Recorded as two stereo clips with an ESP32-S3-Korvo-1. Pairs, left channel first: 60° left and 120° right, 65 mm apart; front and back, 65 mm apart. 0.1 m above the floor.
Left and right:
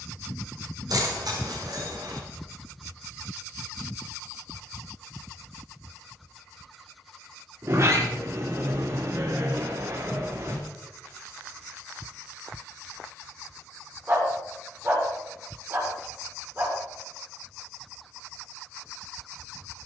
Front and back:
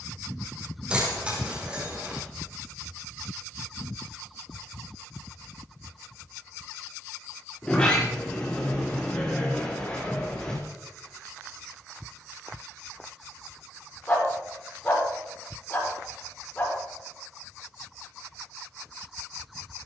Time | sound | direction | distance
0.9 | keys jangling | 105° right | 4.5 m
7.6 | a sliding door | 75° right | 3 m
14.1 | a dog barking | 65° right | 6 m